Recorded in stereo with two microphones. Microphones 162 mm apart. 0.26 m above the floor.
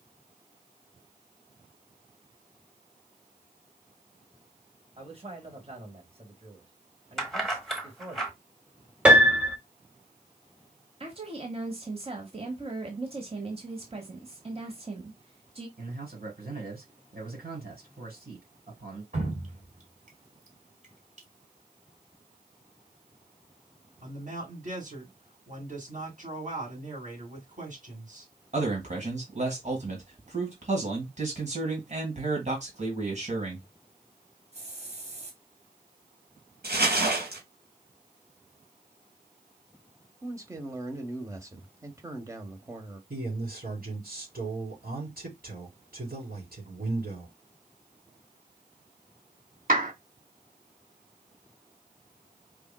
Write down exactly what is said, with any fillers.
I will try another plan on that, said the druid, and he pressed before them. After he announced himself, the emperor admitted him into his presence and asked him, Do you In the House of Representatives, there was a contest for a seat upon... On the mountain desert, one does not draw out a narrator with questions. Other impressions, less ultimate, proved puzzling, disconcerting, and paradoxically reassuring. Hornskin learned a new lesson and turned down the corner. He and the sergeant stole on tiptoe to the lighted window.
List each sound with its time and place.
5.0 s a man speaking: 40° right (ahead or behind), 1.8 m
7.2 s keys jangling: centre (ahead or behind), 1.2 m
9.1 s a piano: 5° right (ahead or behind), 0.9 m
11.0 s a woman speaking: 40° right (ahead or behind), 1.1 m
15.8 s a man speaking: 70° right (ahead or behind), 4 m
19.1 s dripping: 50° right (ahead or behind), 1.8 m
24.0 s a man speaking: 55° right (ahead or behind), 2.5 m
28.5 s a man speaking: 45° right (ahead or behind), 1.7 m
34.5 s a hiss: 40° right (ahead or behind), 2.0 m
36.6 s crumpling: 80° right, 2.5 m
40.2 s a man speaking: 20° right (ahead or behind), 0.9 m
43.1 s a man speaking: 65° right (ahead or behind), 4 m
49.7 s a clap: 60° right (ahead or behind), 2 m